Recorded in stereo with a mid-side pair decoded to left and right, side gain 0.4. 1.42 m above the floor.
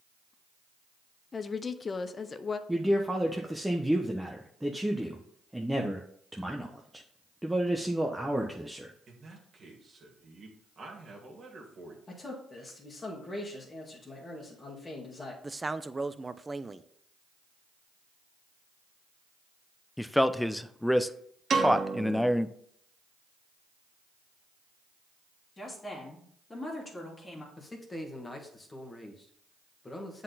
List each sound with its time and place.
1.3 s a woman speaking: 40° left, 0.6 m
2.7 s a man speaking: 5° right, 0.9 m
9.1 s a man speaking: 55° right, 2 m
12.1 s a man speaking: 30° left, 1.8 m
15.4 s a man speaking: 20° right, 0.5 m
20.0 s a man speaking: 5° left, 0.5 m
21.5 s a piano: 45° right, 1.6 m
25.6 s a woman speaking: 25° left, 2.5 m
27.6 s a man speaking: 25° left, 1.8 m